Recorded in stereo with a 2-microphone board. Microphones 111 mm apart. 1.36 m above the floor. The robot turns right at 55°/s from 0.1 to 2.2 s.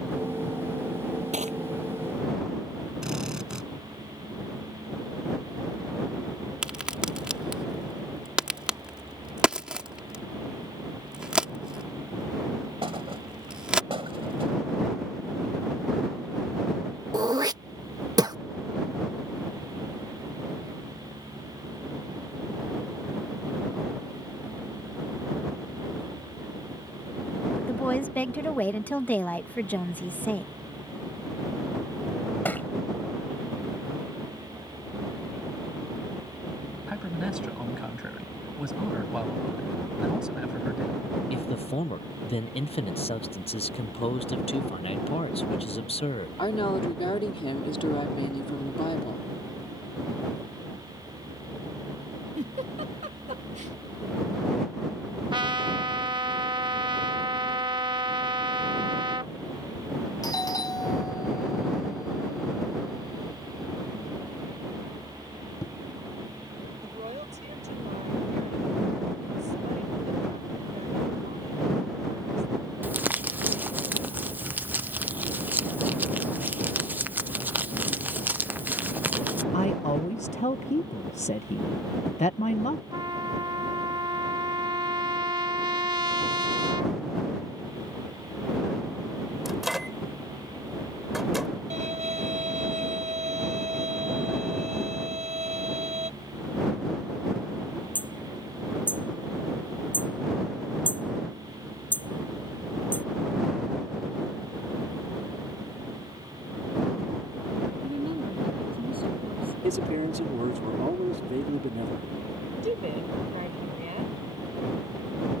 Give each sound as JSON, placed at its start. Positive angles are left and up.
{"t": 1.3, "sound": "crushing", "side_deg": -85}
{"t": 3.0, "sound": "a drill", "side_deg": -5}
{"t": 6.6, "sound": "a crack", "side_deg": -10}
{"t": 12.8, "sound": "a thud", "side_deg": -50}
{"t": 17.1, "sound": "throat clearing", "side_deg": -35}
{"t": 27.6, "sound": "a woman speaking", "side_deg": 15}
{"t": 32.5, "sound": "a thud", "side_deg": 15}
{"t": 36.9, "sound": "a man speaking", "side_deg": -5}
{"t": 41.3, "sound": "a man speaking", "side_deg": 60}
{"t": 46.4, "sound": "a woman speaking", "side_deg": 50}
{"t": 52.4, "sound": "a giggle", "side_deg": -85}
{"t": 55.3, "sound": "a trumpet", "side_deg": -40}
{"t": 60.2, "sound": "a doorbell", "side_deg": 30}
{"t": 66.8, "sound": "a woman speaking", "side_deg": -85}
{"t": 72.8, "sound": "crumpling", "side_deg": -15}
{"t": 79.5, "sound": "a woman speaking", "side_deg": 80}
{"t": 82.9, "sound": "a trumpet", "side_deg": -40}
{"t": 89.5, "sound": "a microwave", "side_deg": 0}
{"t": 91.7, "sound": "a violin", "side_deg": -85}
{"t": 98.0, "sound": "hammering", "side_deg": 15}
{"t": 107.8, "sound": "a woman speaking", "side_deg": -50}
{"t": 109.6, "sound": "a man speaking", "side_deg": -85}
{"t": 112.6, "sound": "a woman speaking", "side_deg": -80}